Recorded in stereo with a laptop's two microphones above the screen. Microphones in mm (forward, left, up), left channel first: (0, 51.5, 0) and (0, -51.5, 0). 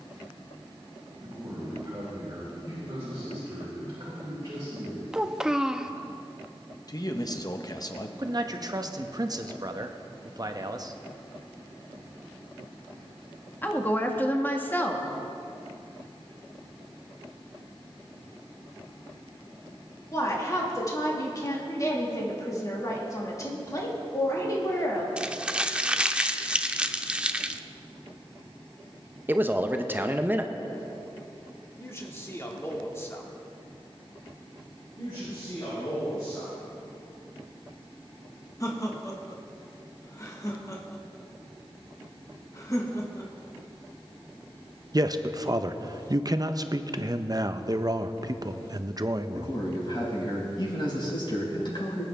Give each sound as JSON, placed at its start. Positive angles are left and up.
{"t": 1.2, "sound": "a man speaking", "side_deg": -35, "distance_m": 3.5}
{"t": 5.1, "sound": "a child speaking", "side_deg": -5, "distance_m": 0.7}
{"t": 6.9, "sound": "a man speaking", "side_deg": 40, "distance_m": 0.9}
{"t": 8.2, "sound": "a man speaking", "side_deg": -40, "distance_m": 0.9}
{"t": 13.6, "sound": "a woman speaking", "side_deg": 20, "distance_m": 1.4}
{"t": 20.1, "sound": "a woman speaking", "side_deg": 35, "distance_m": 1.9}
{"t": 25.2, "sound": "crumpling", "side_deg": -10, "distance_m": 0.5}
{"t": 29.3, "sound": "a man speaking", "side_deg": -20, "distance_m": 0.5}
{"t": 31.8, "sound": "a man speaking", "side_deg": 25, "distance_m": 2.0}
{"t": 35.0, "sound": "a man speaking", "side_deg": 35, "distance_m": 4.0}
{"t": 38.6, "sound": "laughter", "side_deg": 30, "distance_m": 1.3}
{"t": 44.9, "sound": "a man speaking", "side_deg": -40, "distance_m": 0.6}
{"t": 49.3, "sound": "a man speaking", "side_deg": 50, "distance_m": 5.0}